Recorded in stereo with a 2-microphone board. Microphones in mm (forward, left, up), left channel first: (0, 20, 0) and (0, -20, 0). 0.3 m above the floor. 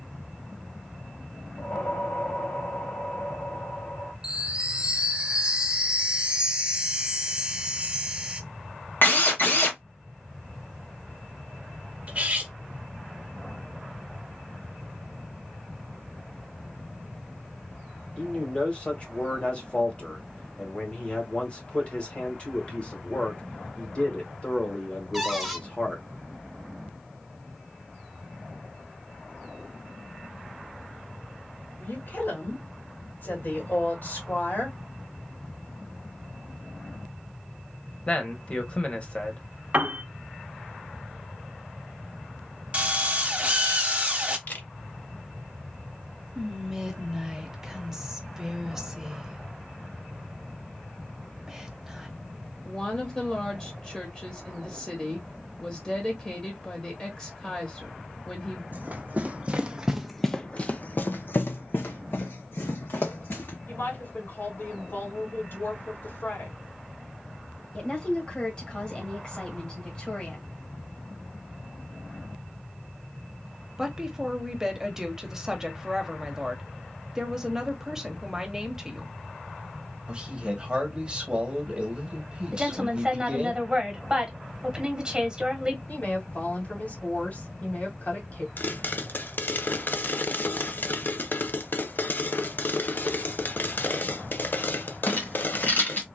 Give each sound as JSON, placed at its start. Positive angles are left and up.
{"t": 1.6, "sound": "a whoosh", "side_deg": 45, "distance_m": 1.1}
{"t": 4.2, "sound": "a chime", "side_deg": -25, "distance_m": 0.6}
{"t": 9.0, "sound": "a drill", "side_deg": 70, "distance_m": 1.9}
{"t": 12.1, "sound": "cutlery clinking", "side_deg": -40, "distance_m": 1.3}
{"t": 18.2, "sound": "a man speaking", "side_deg": 30, "distance_m": 1.7}
{"t": 25.1, "sound": "a cupboard door", "side_deg": 0, "distance_m": 1.1}
{"t": 31.8, "sound": "a woman speaking", "side_deg": 55, "distance_m": 2.5}
{"t": 38.1, "sound": "a man speaking", "side_deg": 35, "distance_m": 1.0}
{"t": 39.7, "sound": "a piano", "side_deg": -45, "distance_m": 0.9}
{"t": 42.7, "sound": "a drill", "side_deg": -35, "distance_m": 0.9}
{"t": 44.5, "sound": "a camera shutter", "side_deg": 50, "distance_m": 0.8}
{"t": 46.4, "sound": "whispering", "side_deg": -10, "distance_m": 1.1}
{"t": 52.6, "sound": "a woman speaking", "side_deg": 20, "distance_m": 1.6}
{"t": 58.7, "sound": "running footsteps", "side_deg": -50, "distance_m": 1.1}
{"t": 63.7, "sound": "a woman speaking", "side_deg": 65, "distance_m": 2.5}
{"t": 67.7, "sound": "a woman speaking", "side_deg": 30, "distance_m": 1.5}
{"t": 73.8, "sound": "a woman speaking", "side_deg": -15, "distance_m": 0.9}
{"t": 80.1, "sound": "a man speaking", "side_deg": -30, "distance_m": 1.4}
{"t": 82.5, "sound": "a woman speaking", "side_deg": -20, "distance_m": 1.7}
{"t": 85.9, "sound": "a woman speaking", "side_deg": 45, "distance_m": 2.0}
{"t": 88.6, "sound": "a pop", "side_deg": 55, "distance_m": 0.5}
{"t": 95.1, "sound": "a rattle", "side_deg": 55, "distance_m": 2.5}